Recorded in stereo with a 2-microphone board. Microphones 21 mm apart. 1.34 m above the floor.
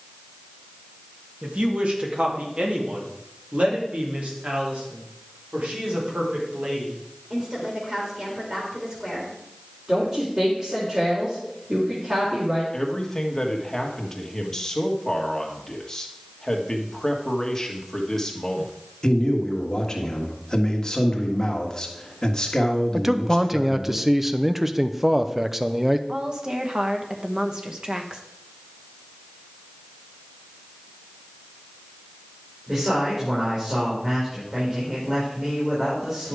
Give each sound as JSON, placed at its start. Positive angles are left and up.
{"t": 1.4, "sound": "a woman speaking", "side_deg": -60, "distance_m": 1.9}
{"t": 7.3, "sound": "a woman speaking", "side_deg": -35, "distance_m": 3.5}
{"t": 9.9, "sound": "a woman speaking", "side_deg": -40, "distance_m": 3.5}
{"t": 12.7, "sound": "a man speaking", "side_deg": 15, "distance_m": 1.7}
{"t": 19.0, "sound": "a man speaking", "side_deg": 25, "distance_m": 1.7}
{"t": 22.9, "sound": "a man speaking", "side_deg": -15, "distance_m": 0.7}
{"t": 26.1, "sound": "a woman speaking", "side_deg": -35, "distance_m": 1.3}
{"t": 32.7, "sound": "a man speaking", "side_deg": -30, "distance_m": 5.5}